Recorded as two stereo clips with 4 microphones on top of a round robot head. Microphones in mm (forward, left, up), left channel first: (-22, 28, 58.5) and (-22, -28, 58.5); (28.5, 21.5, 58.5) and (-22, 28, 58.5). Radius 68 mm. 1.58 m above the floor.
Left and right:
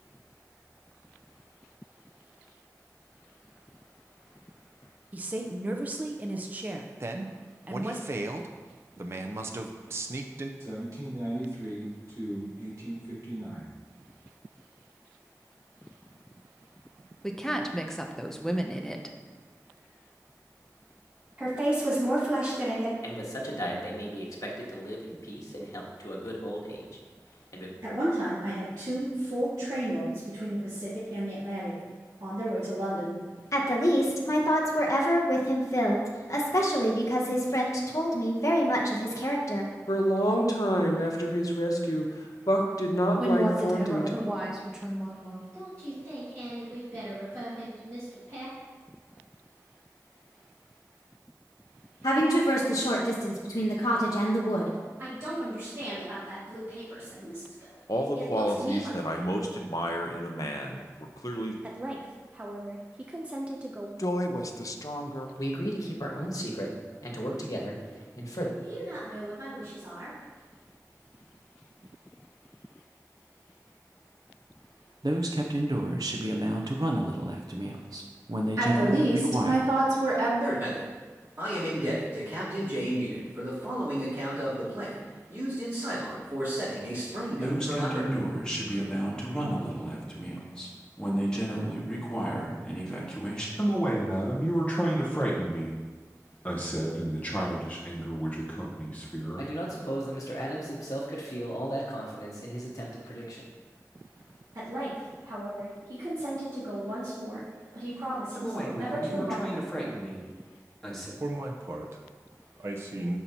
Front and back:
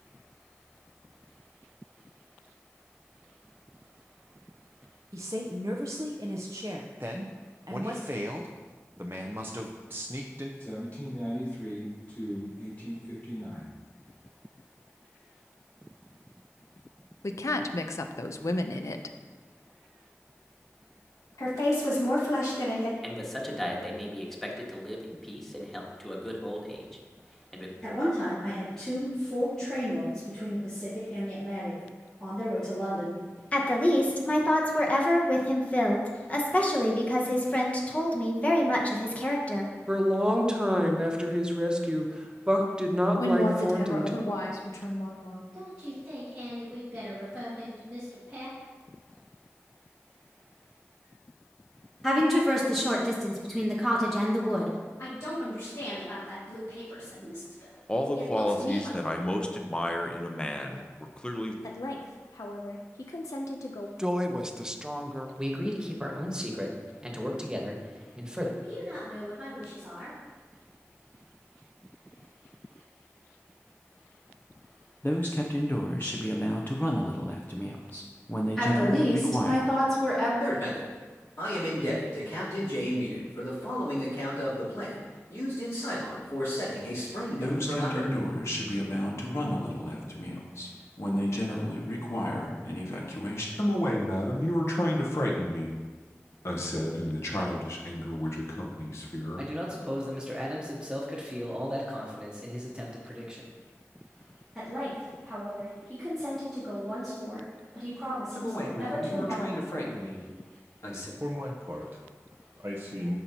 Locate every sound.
5.1 s a woman speaking: 145° right, 0.6 m
7.0 s a man speaking: 130° right, 0.5 m
10.6 s a man speaking: 65° right, 3 m
17.2 s a woman speaking: 5° left, 0.5 m
21.4 s a woman speaking: 20° right, 1.8 m
23.0 s a man speaking: 75° left, 1.3 m
27.8 s a woman speaking: 85° right, 2.5 m
33.5 s a woman speaking: 55° left, 0.8 m
39.9 s a woman speaking: 100° left, 0.9 m
43.2 s a woman speaking: 10° right, 1.2 m
45.5 s a woman speaking: 115° right, 2 m
52.0 s a woman speaking: 80° left, 0.7 m
55.0 s a woman speaking: 40° right, 2 m
57.9 s a man speaking: 65° left, 0.6 m
61.6 s a woman speaking: 20° right, 0.6 m
64.0 s a woman speaking: 95° left, 0.7 m
65.4 s a man speaking: 100° left, 1.2 m
68.6 s a woman speaking: 110° right, 2.5 m
75.0 s a man speaking: 75° right, 0.5 m
78.6 s a woman speaking: 90° right, 2.5 m
80.4 s a man speaking: 35° right, 3.5 m
87.4 s a man speaking: 15° left, 1.5 m
93.6 s a man speaking: 20° left, 1.1 m
99.4 s a man speaking: 100° left, 0.9 m
104.5 s a woman speaking: 100° right, 3 m
108.3 s a man speaking: 10° left, 1.6 m
111.2 s a man speaking: 130° right, 0.7 m